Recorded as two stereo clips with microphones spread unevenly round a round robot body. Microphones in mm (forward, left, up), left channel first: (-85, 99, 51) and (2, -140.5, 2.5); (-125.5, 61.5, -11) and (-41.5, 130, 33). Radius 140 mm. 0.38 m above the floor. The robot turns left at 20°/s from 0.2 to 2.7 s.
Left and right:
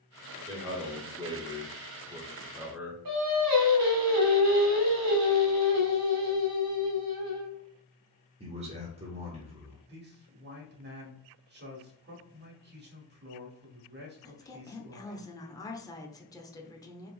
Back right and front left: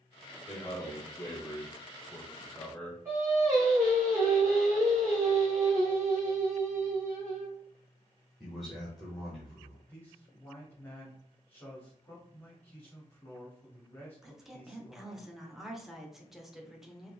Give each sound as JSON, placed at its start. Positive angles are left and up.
{"t": 0.5, "sound": "a man speaking", "azimuth_deg": -85, "distance_m": 1.1}
{"t": 3.0, "sound": "singing", "azimuth_deg": -45, "distance_m": 1.2}
{"t": 8.4, "sound": "a man speaking", "azimuth_deg": -90, "distance_m": 1.3}
{"t": 9.9, "sound": "a man speaking", "azimuth_deg": -90, "distance_m": 1.7}
{"t": 14.2, "sound": "a woman speaking", "azimuth_deg": -165, "distance_m": 1.0}